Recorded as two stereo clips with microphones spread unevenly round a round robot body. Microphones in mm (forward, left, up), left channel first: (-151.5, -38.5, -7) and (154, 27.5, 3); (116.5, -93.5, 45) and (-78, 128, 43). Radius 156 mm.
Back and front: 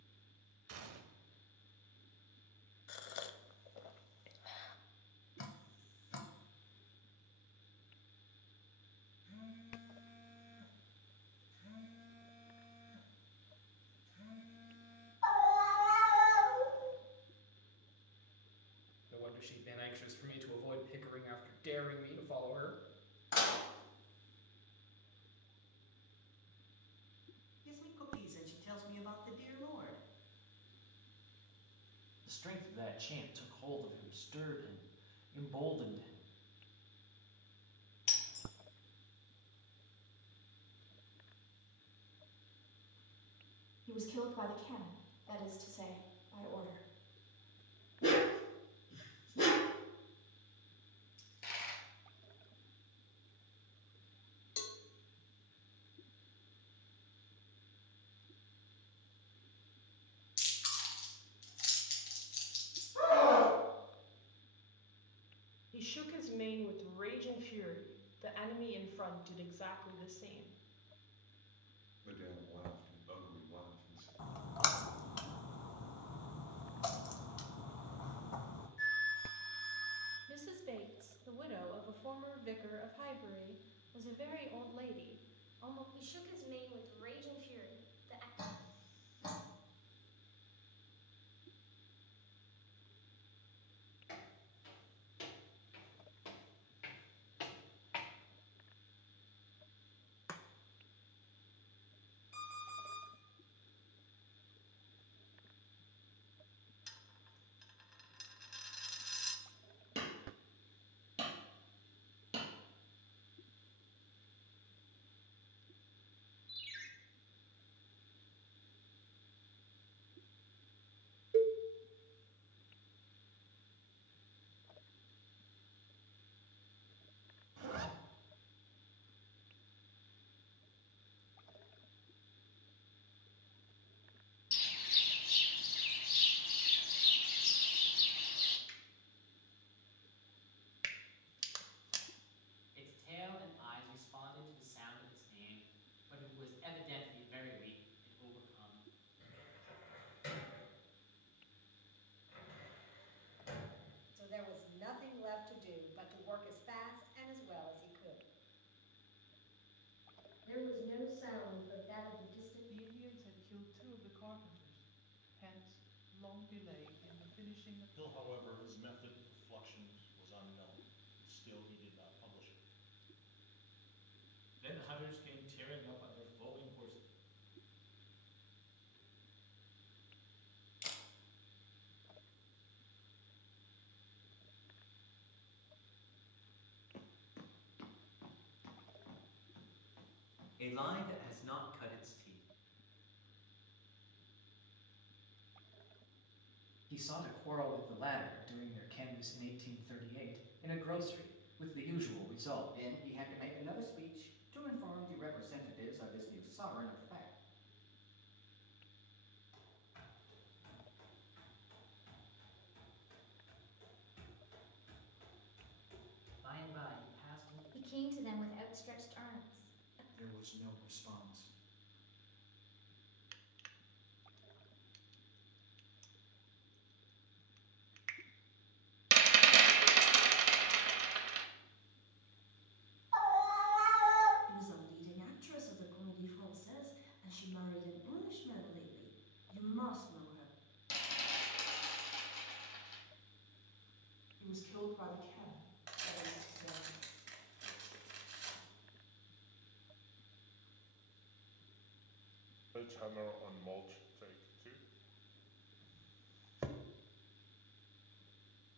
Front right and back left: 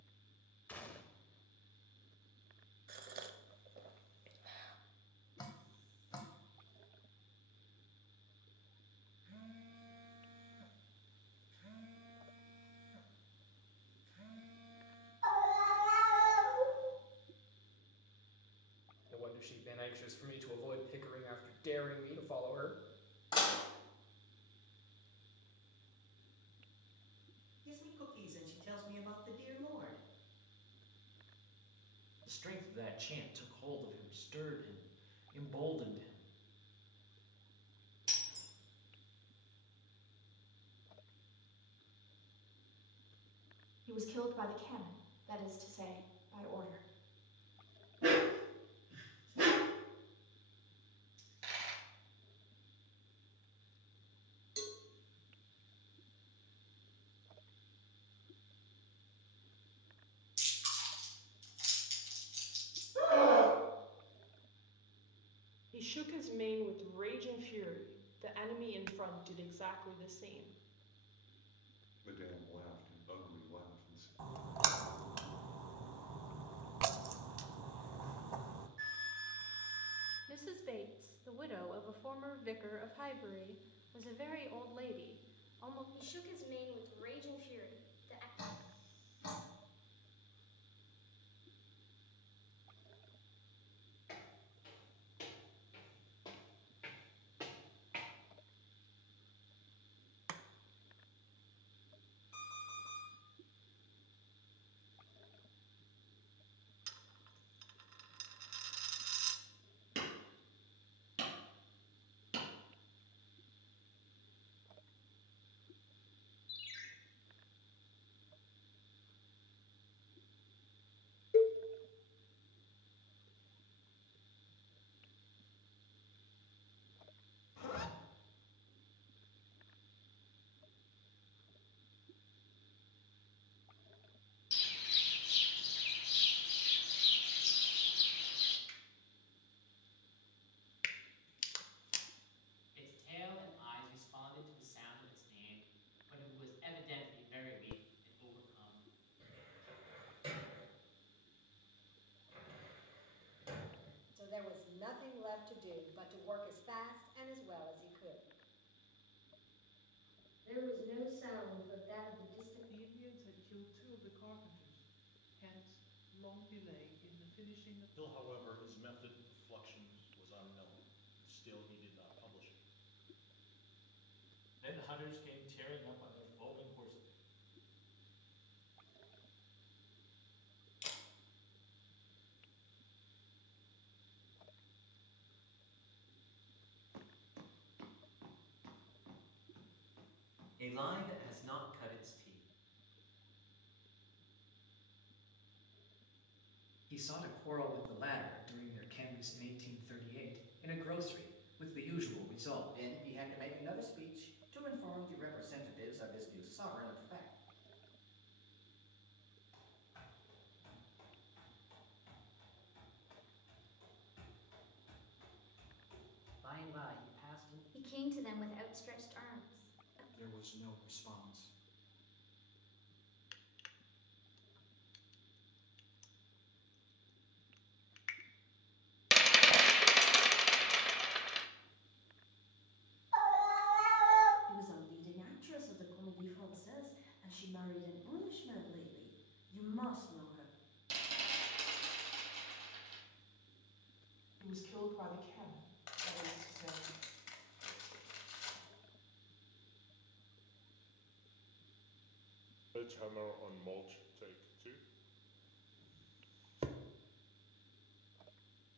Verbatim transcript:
No wonder she'd been anxious for me to avoid Pickering after daring me to follow her. Gives me cookies and she tells me about the dear Lord. The strength of that chant took hold of him, stirred him, emboldened him. He was killed by the cannon, that is to say, by order. He shook his mane with rage and fury. The enemy in front did exactly the same. Madame laughed an ugly laugh and said, Missus Bates, the widow of a former vicar of Highbury, was a very old lady. Almost he shook his mane with rage and fury. The Its tail and eyes responded to the sound of its name, but it was evidently very weak and overcome. So there was nothing left to do but to work as fast and as well as he could. There was no sound but that of the distant... The Indians had killed two of the carpenters, hence long delay in the finishing of... Still, however, his method of fluxions was unknown. Still, he did not publish it. Then the hunters came tearing up on their foaming horses. A lie that has not cut its teeth. He sought a quarrel with the latter during their canvass in eighteen thirty-eight in a grocery, with the usual result. Then he had to make another speech to inform the representatives of his new sovereign of the fact. By and by, he passed him. He came to them with outstretched arms. There was no response. He was a leading actress of the Comédie Française, and she married an Englishman lately. You must know her. He was killed by the cannon, that is to say. Sledgehammer on mulch, take two.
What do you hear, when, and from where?
0.7 s a gunshot: 35° left, 0.7 m
2.9 s a gasp: 170° right, 0.6 m
5.4 s dripping: 125° right, 0.9 m
9.2 s a phone buzzing: 125° left, 3 m
15.2 s a scream: 175° right, 1.6 m
19.1 s a man speaking: 125° right, 1.2 m
23.3 s dishes clattering: 120° right, 1.3 m
27.6 s a man speaking: straight behind, 3 m
32.3 s a man speaking: 85° left, 1.4 m
38.1 s breaking glass: 150° right, 1.9 m
43.9 s a woman speaking: 120° left, 2.5 m
48.0 s a dog barking: 135° left, 4 m
51.2 s a dropped coin: 130° left, 1.5 m
54.6 s a cowbell: 170° right, 0.8 m
60.4 s chewing: 160° right, 2.5 m
63.0 s a scream: 175° left, 2.5 m
65.7 s a woman speaking: 160° left, 0.9 m
72.0 s a man speaking: 25° right, 1.6 m
74.2 s a splash: 150° left, 0.8 m
78.8 s a flute: 140° left, 3 m
80.3 s a woman speaking: 55° left, 0.9 m
85.9 s a woman speaking: 20° right, 1.3 m
88.4 s dripping: 90° right, 4 m
94.1 s footsteps: 110° right, 3.5 m; by 98.1 s 170° right, 1.3 m
100.3 s chopping: 110° left, 0.6 m
102.3 s an alarm clock: 130° right, 3.5 m
106.9 s a dropped coin: 100° left, 0.6 m
110.0 s hammering: 85° left, 3.5 m
116.5 s a ringtone: 80° right, 1.3 m
121.3 s a cowbell: 15° right, 0.6 m
127.6 s a zipper: 30° right, 0.9 m
134.5 s a bird: 105° right, 0.7 m
138.7 s a finger snap: 145° left, 1.6 m
140.8 s a crack: 55° right, 0.6 m
142.8 s a man speaking: 70° right, 3 m
149.2 s a cupboard door: 170° right, 1.7 m
154.2 s a woman speaking: 65° left, 1.3 m
160.4 s a woman speaking: 160° left, 2 m
162.7 s a woman speaking: 80° right, 1.2 m
168.0 s a man speaking: 110° right, 1.5 m
174.6 s a man speaking: 55° right, 2 m
180.8 s a camera shutter: 110° right, 0.8 m
186.9 s footsteps: 125° left, 0.9 m; by 191.4 s 175° left, 3.5 m
190.6 s a man speaking: 160° left, 2.5 m
196.9 s a man speaking: 95° right, 2 m
202.7 s a man speaking: 90° left, 2.5 m
209.5 s running footsteps: 130° right, 4 m; by 216.3 s 95° right, 9 m
216.4 s a man speaking: 55° left, 1.5 m
217.7 s a woman speaking: 130° right, 1.6 m
220.1 s a man speaking: 10° right, 1.4 m
223.3 s crushing: 15° right, 0.5 m
229.1 s a rattle: 40° left, 0.7 m
233.1 s a scream: 80° left, 2 m
234.5 s a woman speaking: 130° right, 2.5 m
240.9 s a rattle: 160° left, 2 m
244.4 s a woman speaking: 135° right, 3.5 m
245.9 s tearing paper: 40° right, 1.1 m
252.8 s hammering: 90° left, 0.6 m